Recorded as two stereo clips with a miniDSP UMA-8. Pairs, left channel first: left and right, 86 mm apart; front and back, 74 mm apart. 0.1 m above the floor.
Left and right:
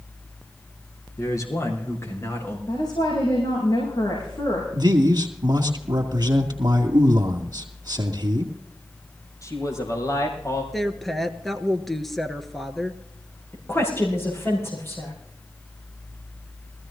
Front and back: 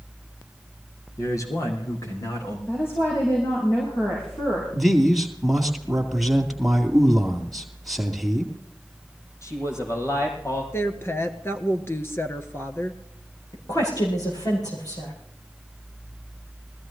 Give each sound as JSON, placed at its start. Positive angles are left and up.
{"t": 1.2, "sound": "a man speaking", "azimuth_deg": 45, "distance_m": 3.5}
{"t": 2.7, "sound": "a woman speaking", "azimuth_deg": 55, "distance_m": 5.0}
{"t": 4.7, "sound": "a man speaking", "azimuth_deg": -90, "distance_m": 2.0}
{"t": 9.4, "sound": "a man speaking", "azimuth_deg": 45, "distance_m": 4.5}
{"t": 10.7, "sound": "a woman speaking", "azimuth_deg": 5, "distance_m": 1.2}
{"t": 13.5, "sound": "a woman speaking", "azimuth_deg": 30, "distance_m": 6.5}